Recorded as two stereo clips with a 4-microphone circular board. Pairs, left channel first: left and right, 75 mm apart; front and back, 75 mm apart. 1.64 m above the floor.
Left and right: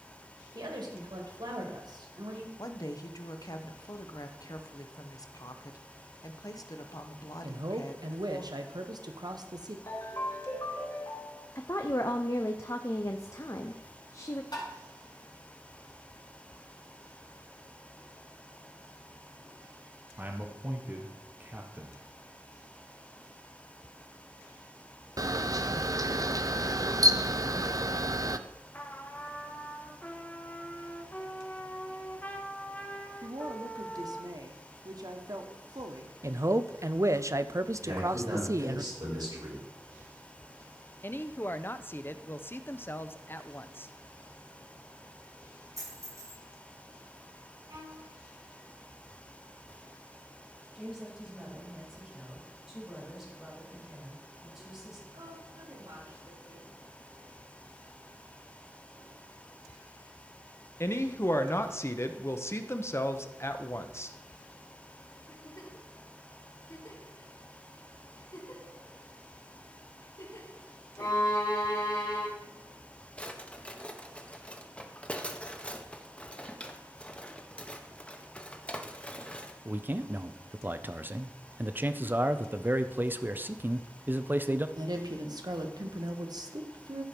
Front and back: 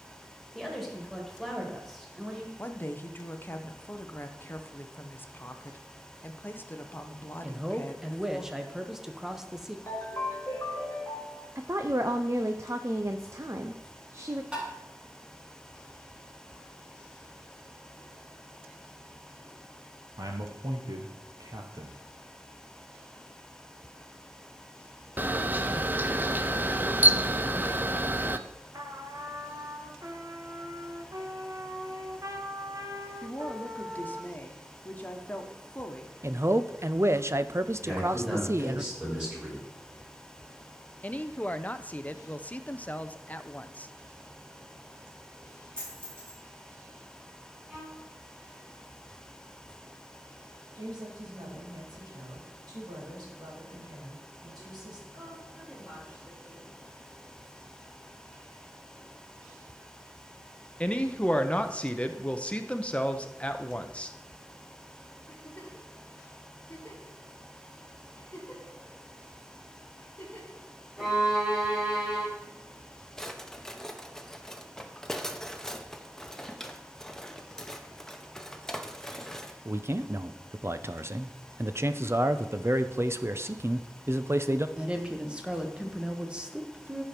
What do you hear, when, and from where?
0.6 s a woman speaking: 90° right, 2.5 m
2.6 s a woman speaking: 60° left, 0.9 m
7.4 s a man speaking: 95° right, 0.8 m
9.9 s a ringtone: 55° left, 3.5 m
11.6 s a woman speaking: 135° left, 0.7 m
14.5 s tapping: 105° left, 4 m
20.2 s a man speaking: 155° right, 1.2 m
25.2 s a camera shutter: 120° right, 0.5 m
28.7 s a trumpet: 150° left, 1.3 m
33.2 s a woman speaking: 65° right, 1.3 m
36.2 s a man speaking: 130° right, 0.5 m
37.8 s a man speaking: 110° right, 6 m
41.0 s a woman speaking: 55° left, 0.6 m
45.8 s a dropped coin: 130° right, 6 m
47.7 s a violin: 110° right, 4.5 m
50.8 s a woman speaking: 175° right, 4 m
55.1 s a woman speaking: 120° right, 5 m
60.8 s a woman speaking: 65° left, 0.8 m
65.3 s a giggle: 65° left, 4 m
71.0 s a violin: 95° left, 3 m
73.2 s a drawer: 70° left, 0.9 m
79.7 s a man speaking: 145° right, 0.5 m
84.8 s a woman speaking: 105° right, 1.4 m